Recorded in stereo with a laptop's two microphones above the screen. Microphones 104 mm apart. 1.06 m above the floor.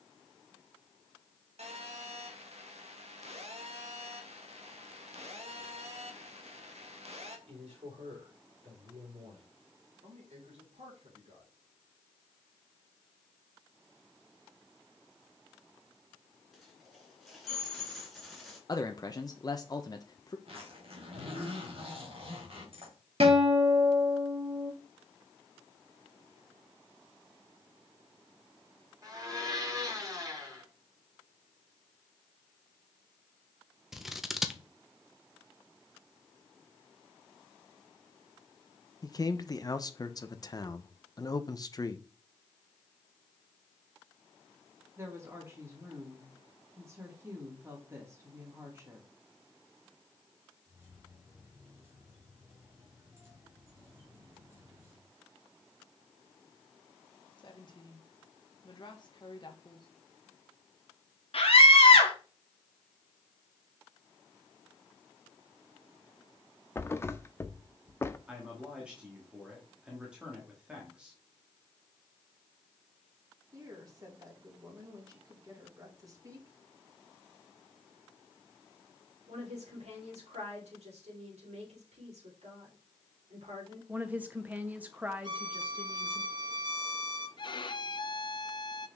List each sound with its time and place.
1.6 s a phone buzzing: 75° right (ahead or behind), 1.4 m
7.5 s a man speaking: 75° right (ahead or behind), 4 m
10.0 s a man speaking: 80° right, 4 m
16.5 s a dropped coin: centre (ahead or behind), 2.5 m
18.7 s a man speaking: 35° left (ahead or behind), 0.7 m
20.5 s a zipper: 60° right (ahead or behind), 3 m
23.2 s a guitar: 65° right (ahead or behind), 2.5 m
29.0 s a blender: 35° right (ahead or behind), 3 m
33.9 s scissors: 5° right (ahead or behind), 0.9 m
39.0 s a man speaking: 35° left (ahead or behind), 0.6 m
45.0 s a woman speaking: 25° right (ahead or behind), 2.5 m
50.7 s keys jangling: 20° right (ahead or behind), 2 m
57.4 s a woman speaking: 45° left (ahead or behind), 1.2 m
61.3 s a scream: 60° left (ahead or behind), 1.8 m
66.8 s a thud: 25° left (ahead or behind), 0.5 m
68.3 s a man speaking: 10° right (ahead or behind), 1.8 m
73.5 s a woman speaking: 35° right (ahead or behind), 3 m
79.3 s a woman speaking: 80° right, 4 m
83.9 s a woman speaking: 15° right (ahead or behind), 1.4 m
85.2 s a violin: 45° right (ahead or behind), 0.9 m
87.4 s a violin: 45° left (ahead or behind), 0.6 m